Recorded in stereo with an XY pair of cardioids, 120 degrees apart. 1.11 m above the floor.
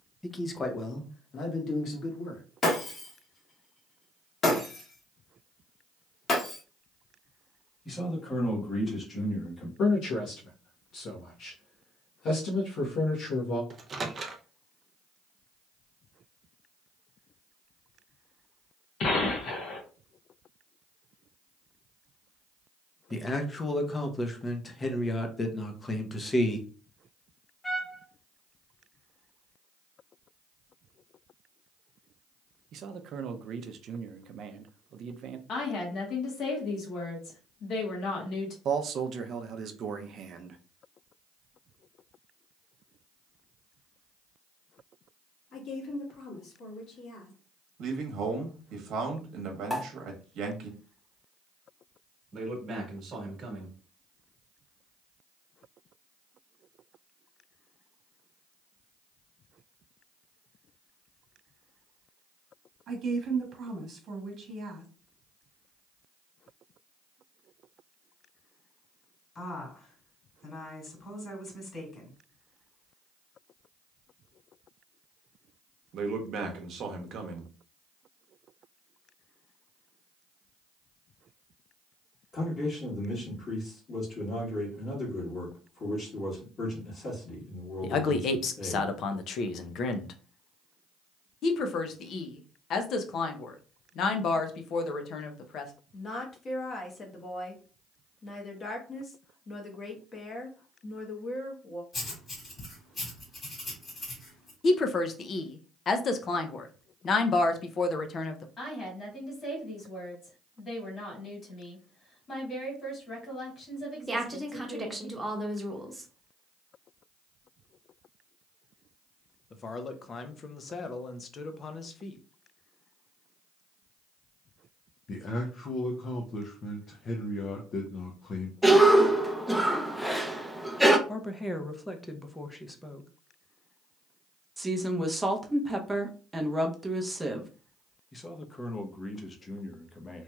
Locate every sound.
0.2 s a man speaking: 10° left, 0.5 m; by 2.4 s 65° left, 1.7 m
2.6 s breaking glass: 40° left, 1.4 m
7.8 s a man speaking: 25° left, 1.5 m
9.8 s a man speaking: 70° left, 1.0 m
13.7 s a microwave: 30° right, 0.5 m
19.0 s a gunshot: 65° left, 1.1 m
23.1 s a man speaking: 25° left, 0.7 m
27.6 s a trumpet: 15° left, 1.1 m
32.7 s a man speaking: 60° right, 0.5 m
35.5 s a woman speaking: 60° left, 1.1 m
38.6 s a man speaking: 50° right, 0.6 m
45.5 s a woman speaking: 60° left, 1.5 m
47.8 s a man speaking: 70° right, 1.0 m
49.7 s a pop: 10° left, 0.9 m
52.3 s a man speaking: 40° right, 1.3 m
62.9 s a woman speaking: 50° right, 1.4 m
69.3 s a woman speaking: 40° left, 2 m
75.9 s a man speaking: 60° right, 0.9 m
82.3 s a man speaking: 45° left, 1.5 m
87.8 s a man speaking: 60° left, 0.5 m
91.4 s a woman speaking: 60° left, 0.7 m
95.9 s a woman speaking: 40° left, 1.0 m
101.9 s writing: 35° left, 1.8 m
104.6 s a woman speaking: 40° left, 0.5 m
108.6 s a woman speaking: 40° left, 2.0 m
114.1 s a woman speaking: 10° right, 1.0 m
119.5 s a man speaking: 40° left, 0.6 m
125.1 s a man speaking: 45° left, 0.6 m
128.6 s a cough: straight ahead, 0.6 m
131.1 s a woman speaking: 10° left, 0.6 m
134.6 s a woman speaking: 10° right, 0.7 m
138.1 s a man speaking: 25° left, 0.7 m